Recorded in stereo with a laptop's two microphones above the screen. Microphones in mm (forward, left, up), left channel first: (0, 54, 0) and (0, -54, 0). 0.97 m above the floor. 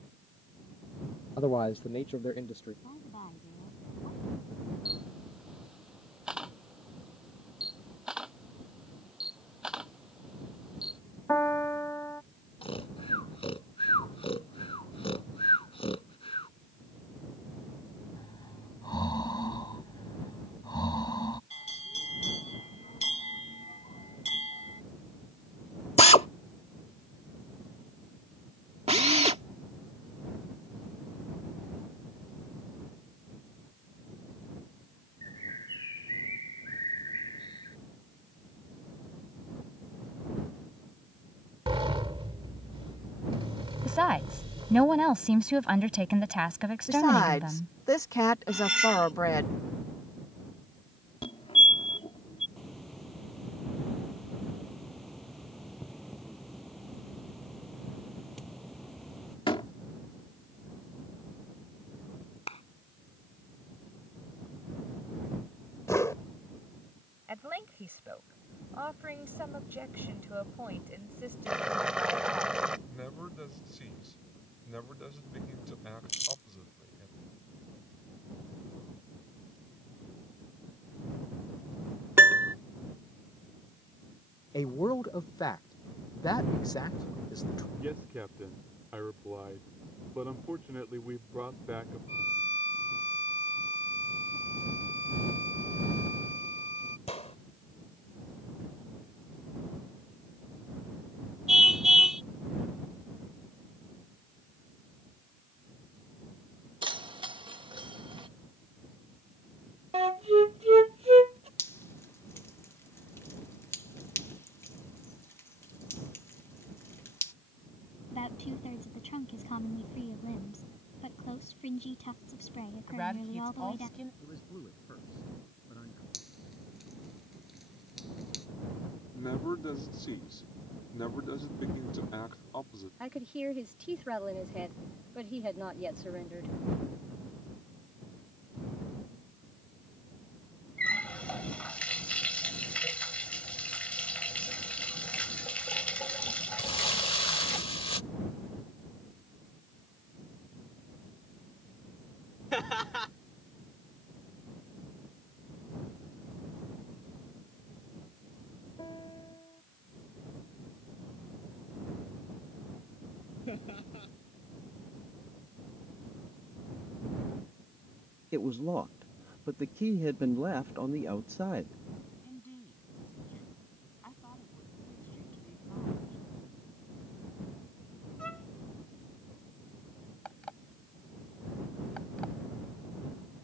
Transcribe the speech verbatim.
Otherwise, the nature of their industry. Besides, no one else seems to have undertaken the task of exterminating Besides, them. This cat is a thoroughbred. At length he spoke, offering some objection to a point insisted upon by all. Never does it cease, never does it begin to act oppositely. A world of fact. That exactly is the truth. Yes, Captain, I replied, but unfortunately we've brought back a... About two-thirds of the trunk is commonly free of limbs, but close, fringy tufts of spray occur nearly all the way down. Skin. It was blue at first, but uncomfortable. Never does it cease, never does it begin to act opposite. I could hear his teeth rattle in his head, but he had not yet surrendered. It was locked, but the key had been left on the outside. Indeed. I thought it would be straight to these lines.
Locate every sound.
1.4 s a man speaking: 50° left (ahead or behind); by 2.7 s 70° left (ahead or behind)
2.8 s a woman speaking: 80° left
4.8 s a camera shutter: 5° right (ahead or behind)
11.3 s a piano: 20° left (ahead or behind)
12.6 s snoring: 55° left (ahead or behind)
18.2 s breathing: 40° left (ahead or behind)
21.5 s a bell: 85° left
26.0 s a drill: 75° left (ahead or behind)
28.9 s a drill: 75° right (ahead or behind)
35.2 s a bird: 45° left (ahead or behind)
41.7 s a sliding door: 55° right (ahead or behind)
43.9 s a woman speaking: 10° right (ahead or behind)
46.9 s a woman speaking: 30° left (ahead or behind)
48.5 s cutlery clinking: 10° right (ahead or behind)
51.2 s a fire alarm: 60° left (ahead or behind)
52.6 s a hiss: centre (ahead or behind)
59.5 s a door slam: 50° left (ahead or behind)
62.5 s a clap: 65° left (ahead or behind)
65.9 s a whoosh: 25° left (ahead or behind)
67.3 s a woman speaking: 20° right (ahead or behind)
71.5 s boiling: 10° right (ahead or behind)
72.9 s a man speaking: 5° right (ahead or behind)
76.1 s crumpling: 85° left
82.2 s a piano: 20° right (ahead or behind)
84.5 s a man speaking: 35° left (ahead or behind)
87.8 s a man speaking: 15° right (ahead or behind)
92.1 s a violin: 80° left
97.1 s a gunshot: 80° left
101.5 s a car horn: 5° right (ahead or behind)
106.8 s keys jangling: 50° right (ahead or behind)
109.9 s a flute: 70° right (ahead or behind)
111.6 s dripping: 25° left (ahead or behind)
118.1 s a woman speaking: 85° left
122.9 s a woman speaking: 5° left (ahead or behind)
124.2 s a man speaking: 35° left (ahead or behind)
126.1 s dripping: centre (ahead or behind)
129.1 s a man speaking: 45° left (ahead or behind)
133.0 s a woman speaking: 10° right (ahead or behind)
140.8 s a running tap: 10° left (ahead or behind)
146.6 s crumpling: 60° left (ahead or behind)
152.5 s laughter: centre (ahead or behind)
158.8 s a piano: 45° left (ahead or behind)
163.5 s laughter: 65° left (ahead or behind)
168.3 s a woman speaking: 20° right (ahead or behind)
172.2 s a woman speaking: 20° left (ahead or behind)
178.2 s a violin: 10° left (ahead or behind)
180.2 s an alarm clock: 10° left (ahead or behind)